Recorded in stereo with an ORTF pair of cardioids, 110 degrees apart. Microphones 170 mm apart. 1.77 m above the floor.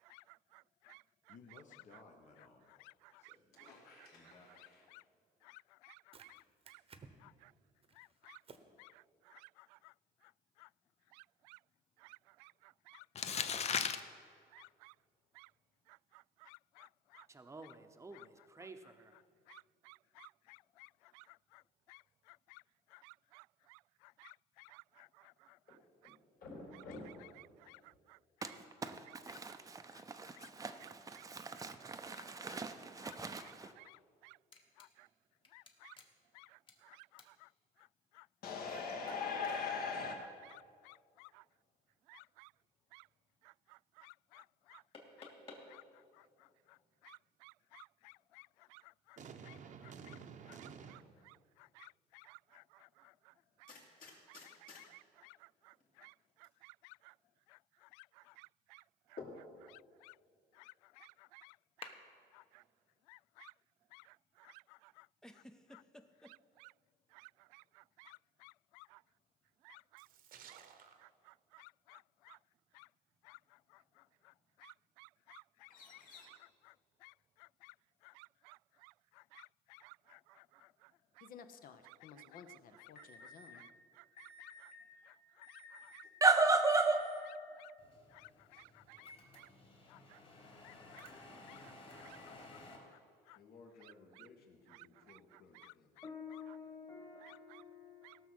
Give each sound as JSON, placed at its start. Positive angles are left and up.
{"t": 1.3, "sound": "a man speaking", "azimuth_deg": 50, "distance_m": 1.0}
{"t": 3.5, "sound": "a squeak", "azimuth_deg": 70, "distance_m": 3.0}
{"t": 6.1, "sound": "tearing paper", "azimuth_deg": -35, "distance_m": 1.0}
{"t": 13.2, "sound": "crumpling", "azimuth_deg": 40, "distance_m": 0.6}
{"t": 17.3, "sound": "a man speaking", "azimuth_deg": -15, "distance_m": 0.9}
{"t": 25.7, "sound": "a thud", "azimuth_deg": 70, "distance_m": 4.0}
{"t": 28.4, "sound": "crumpling", "azimuth_deg": -20, "distance_m": 0.6}
{"t": 33.2, "sound": "writing", "azimuth_deg": 5, "distance_m": 1.5}
{"t": 34.5, "sound": "a camera shutter", "azimuth_deg": 30, "distance_m": 1.5}
{"t": 38.4, "sound": "a shout", "azimuth_deg": 65, "distance_m": 2.0}
{"t": 44.9, "sound": "knocking", "azimuth_deg": 35, "distance_m": 2.5}
{"t": 49.2, "sound": "an explosion", "azimuth_deg": -50, "distance_m": 0.9}
{"t": 53.7, "sound": "a gunshot", "azimuth_deg": 55, "distance_m": 3.0}
{"t": 59.2, "sound": "knocking", "azimuth_deg": 55, "distance_m": 3.0}
{"t": 61.8, "sound": "a clap", "azimuth_deg": 35, "distance_m": 1.1}
{"t": 65.2, "sound": "a giggle", "azimuth_deg": 5, "distance_m": 0.6}
{"t": 70.0, "sound": "a splash", "azimuth_deg": -60, "distance_m": 1.0}
{"t": 75.7, "sound": "a bird", "azimuth_deg": 50, "distance_m": 2.5}
{"t": 81.2, "sound": "a woman speaking", "azimuth_deg": 55, "distance_m": 0.9}
{"t": 83.0, "sound": "an alarm", "azimuth_deg": 70, "distance_m": 3.5}
{"t": 86.2, "sound": "a scream", "azimuth_deg": -20, "distance_m": 1.0}
{"t": 87.8, "sound": "a microwave", "azimuth_deg": 35, "distance_m": 4.0}
{"t": 93.3, "sound": "a man speaking", "azimuth_deg": 65, "distance_m": 2.5}
{"t": 96.0, "sound": "a piano", "azimuth_deg": 25, "distance_m": 1.9}